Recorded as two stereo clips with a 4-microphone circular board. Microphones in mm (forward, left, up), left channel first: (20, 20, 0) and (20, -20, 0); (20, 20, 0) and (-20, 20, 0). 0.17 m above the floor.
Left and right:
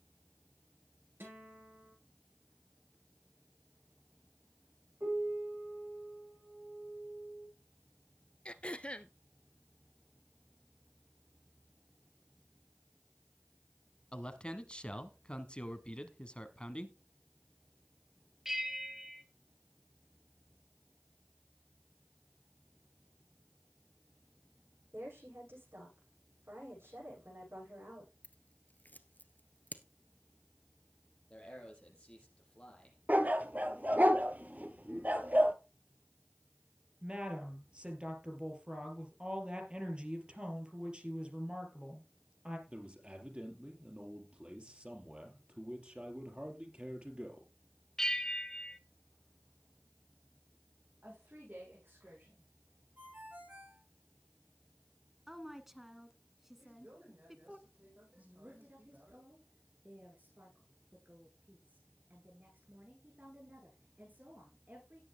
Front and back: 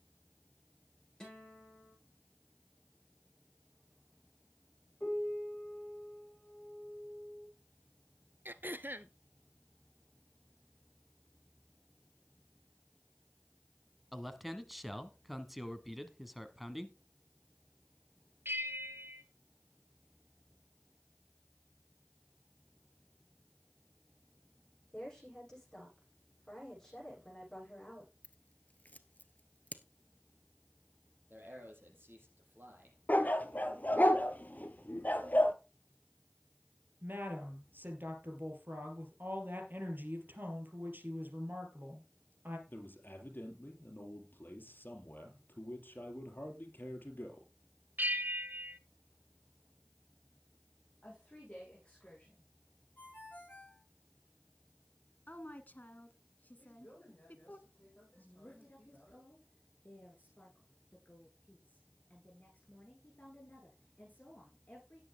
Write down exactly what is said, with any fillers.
A left-handed shell, Kanzio repeated, his heart pounding. There she had to stop, for I had shut it when I brought her out. Their arrows had ceased to fly. Madam, said Doctor Bullfrog with all that energy of tone for which he was remarkable, I... There was evidently an old place somewhere to which I would hardly care to go. A three-day excursion. Oh, my child, she said, before... And lifted up his gold, there sparkled the gold piece. And the next morning he found another, and so on, every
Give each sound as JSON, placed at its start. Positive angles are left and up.
{"t": 1.2, "sound": "a guitar", "azimuth_deg": -75, "distance_m": 10.0}
{"t": 5.0, "sound": "a piano", "azimuth_deg": -80, "distance_m": 8.5}
{"t": 8.4, "sound": "throat clearing", "azimuth_deg": 150, "distance_m": 0.6}
{"t": 14.1, "sound": "a man speaking", "azimuth_deg": 95, "distance_m": 1.1}
{"t": 18.4, "sound": "a bell", "azimuth_deg": -170, "distance_m": 1.5}
{"t": 24.9, "sound": "a woman speaking", "azimuth_deg": -75, "distance_m": 9.5}
{"t": 28.2, "sound": "scissors", "azimuth_deg": 50, "distance_m": 1.1}
{"t": 31.3, "sound": "a man speaking", "azimuth_deg": 155, "distance_m": 5.0}
{"t": 33.1, "sound": "a dog barking", "azimuth_deg": -45, "distance_m": 1.1}
{"t": 37.0, "sound": "a woman speaking", "azimuth_deg": -155, "distance_m": 3.5}
{"t": 42.7, "sound": "a man speaking", "azimuth_deg": -35, "distance_m": 3.5}
{"t": 48.0, "sound": "a bell", "azimuth_deg": 165, "distance_m": 0.6}
{"t": 51.0, "sound": "a woman speaking", "azimuth_deg": -65, "distance_m": 8.0}
{"t": 53.0, "sound": "a ringtone", "azimuth_deg": -45, "distance_m": 5.0}
{"t": 55.3, "sound": "a woman speaking", "azimuth_deg": -10, "distance_m": 1.4}
{"t": 56.6, "sound": "a man speaking", "azimuth_deg": -50, "distance_m": 8.5}
{"t": 58.1, "sound": "a woman speaking", "azimuth_deg": -45, "distance_m": 10.0}